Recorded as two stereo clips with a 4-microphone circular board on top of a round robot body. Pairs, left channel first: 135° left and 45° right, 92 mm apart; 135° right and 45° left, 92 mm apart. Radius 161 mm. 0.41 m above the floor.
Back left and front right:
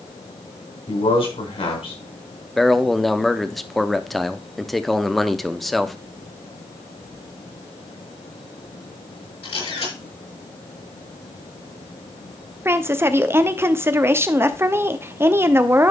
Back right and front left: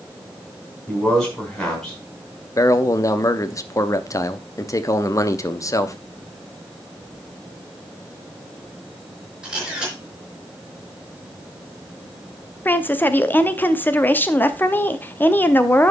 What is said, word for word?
He was, perhaps. Beryl will now murder this poor reptile and take all the money to himself. Francis, have you any consideration left for me? Any in the world?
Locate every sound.
0.9 s a man speaking: 140° left, 4 m
2.6 s a man speaking: 140° right, 0.9 m
9.4 s a camera shutter: 125° left, 4.5 m
12.7 s a woman speaking: 85° right, 1.0 m